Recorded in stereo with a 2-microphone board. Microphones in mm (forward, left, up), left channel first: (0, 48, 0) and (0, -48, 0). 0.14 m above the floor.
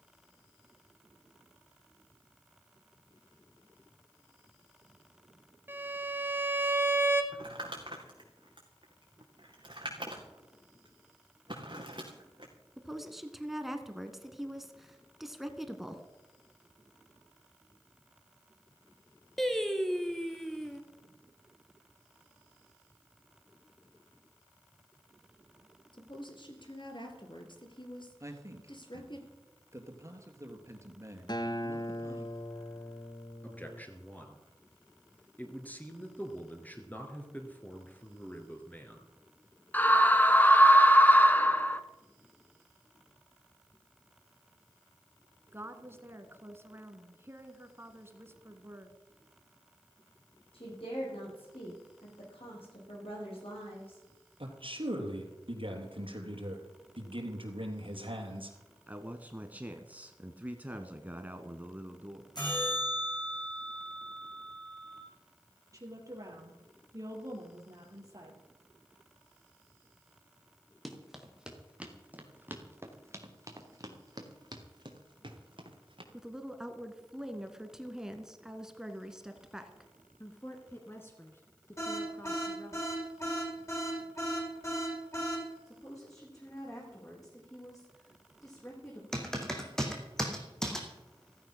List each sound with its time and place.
5.7 s a violin: 20° right (ahead or behind), 1.7 m
7.3 s crumpling: 50° right (ahead or behind), 4 m
12.8 s a woman speaking: centre (ahead or behind), 1.4 m
19.4 s singing: 5° left (ahead or behind), 1.5 m
25.9 s a woman speaking: 55° left (ahead or behind), 3 m
28.2 s a man speaking: 30° right (ahead or behind), 2 m
31.3 s a guitar: 50° left (ahead or behind), 0.7 m
33.4 s a man speaking: 15° left (ahead or behind), 2.5 m
39.7 s a scream: 20° left (ahead or behind), 1.1 m
45.5 s a woman speaking: 25° right (ahead or behind), 1.4 m
50.5 s a woman speaking: 70° left (ahead or behind), 6.5 m
54.4 s a man speaking: 60° right (ahead or behind), 3.5 m
58.9 s a man speaking: 15° right (ahead or behind), 1.0 m
62.4 s a bell: 45° left (ahead or behind), 6.5 m
65.7 s a woman speaking: 35° right (ahead or behind), 4 m
70.8 s running footsteps: centre (ahead or behind), 3 m; by 76.0 s 60° right (ahead or behind), 3.5 m
76.1 s a woman speaking: 5° right (ahead or behind), 1.2 m
80.2 s a woman speaking: 25° left (ahead or behind), 1.5 m
81.8 s an alarm: 30° left (ahead or behind), 8.5 m
85.7 s a woman speaking: 35° left (ahead or behind), 6.5 m
89.1 s typing on a keyboard: 5° left (ahead or behind), 3 m